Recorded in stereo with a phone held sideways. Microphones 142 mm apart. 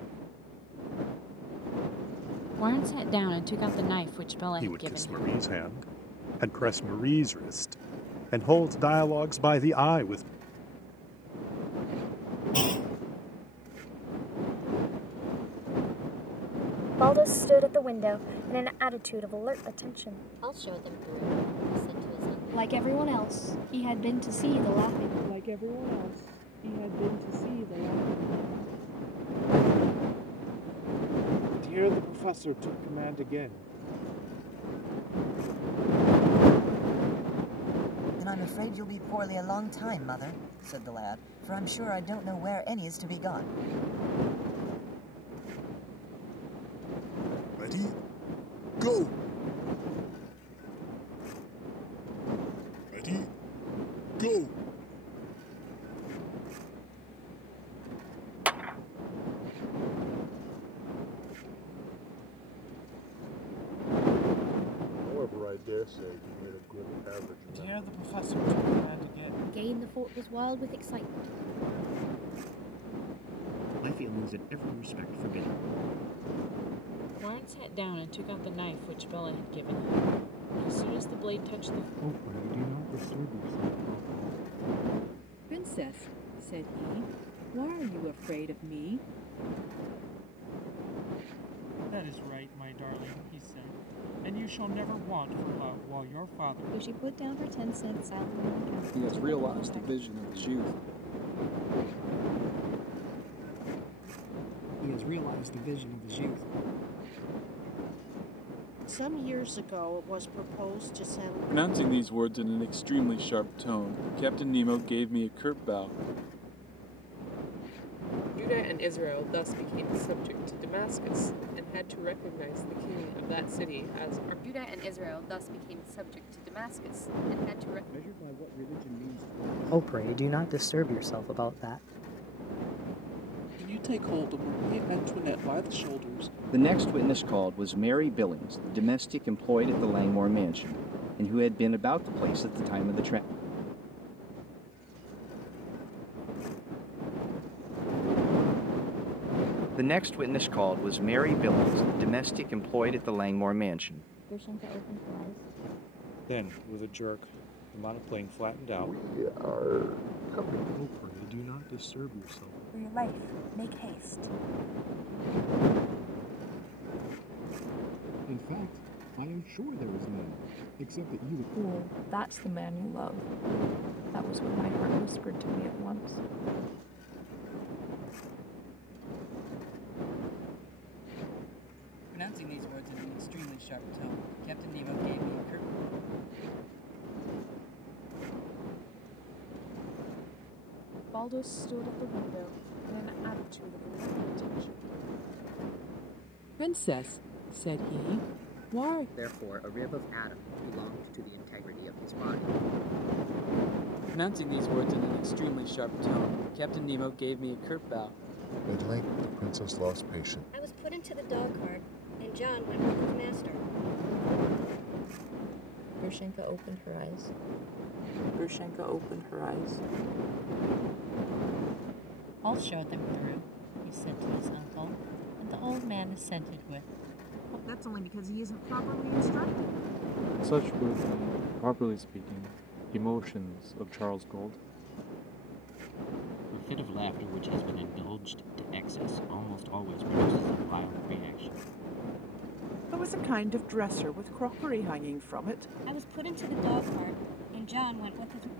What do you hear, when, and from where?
2.6 s a woman speaking: 30° left (ahead or behind)
4.6 s a man speaking: 20° left (ahead or behind)
12.5 s a clunk: 70° left (ahead or behind)
17.0 s a woman speaking: 15° right (ahead or behind)
20.4 s a woman speaking: 40° right (ahead or behind)
22.5 s a woman speaking: 55° left (ahead or behind)
25.2 s a woman speaking: 50° right (ahead or behind)
31.6 s a man speaking: 65° right (ahead or behind)
38.2 s a man speaking: 25° left (ahead or behind)
47.6 s a man speaking: 25° left (ahead or behind)
52.9 s a man speaking: 65° left (ahead or behind)
58.5 s a clap: 10° right (ahead or behind)
65.0 s a man speaking: 30° right (ahead or behind)
67.5 s a man speaking: 40° left (ahead or behind)
69.5 s a woman speaking: 80° right
73.8 s a man speaking: 80° right
77.2 s a woman speaking: 45° left (ahead or behind)
82.0 s a man speaking: 60° right (ahead or behind)
85.5 s a woman speaking: 80° right
91.9 s a woman speaking: 65° right (ahead or behind)
96.7 s a woman speaking: 45° right (ahead or behind)
98.9 s a man speaking: 35° right (ahead or behind)
104.8 s a man speaking: 65° left (ahead or behind)
108.9 s a woman speaking: 60° right (ahead or behind)
111.5 s a man speaking: 35° left (ahead or behind)
118.4 s a woman speaking: 80° left
124.4 s a woman speaking: centre (ahead or behind)
127.9 s a man speaking: 70° left (ahead or behind)
129.7 s a man speaking: 25° left (ahead or behind)
133.6 s a woman speaking: 60° right (ahead or behind)
136.5 s a man speaking: 40° right (ahead or behind)
149.8 s a man speaking: 10° right (ahead or behind)
154.3 s a woman speaking: 40° left (ahead or behind)
156.3 s a man speaking: 50° left (ahead or behind)
158.8 s a man speaking: 30° right (ahead or behind)
160.8 s a man speaking: 40° left (ahead or behind)
162.7 s a woman speaking: 15° left (ahead or behind)
168.3 s a man speaking: 85° right
171.6 s a woman speaking: 10° left (ahead or behind)
182.1 s a man speaking: 75° left (ahead or behind)
191.1 s a woman speaking: 30° left (ahead or behind)
196.6 s a woman speaking: 35° left (ahead or behind)
199.2 s a man speaking: 20° left (ahead or behind)
204.1 s a man speaking: 30° left (ahead or behind)
208.7 s a man speaking: 25° right (ahead or behind)
210.5 s a woman speaking: 70° left (ahead or behind)
216.0 s a woman speaking: 75° right (ahead or behind)
218.4 s a woman speaking: 20° right (ahead or behind)
222.4 s a woman speaking: 60° right (ahead or behind)
227.7 s a woman speaking: 20° left (ahead or behind)
230.4 s a man speaking: 5° left (ahead or behind)
236.5 s a man speaking: 50° left (ahead or behind)
242.9 s a woman speaking: 15° right (ahead or behind)
245.9 s a woman speaking: 50° right (ahead or behind)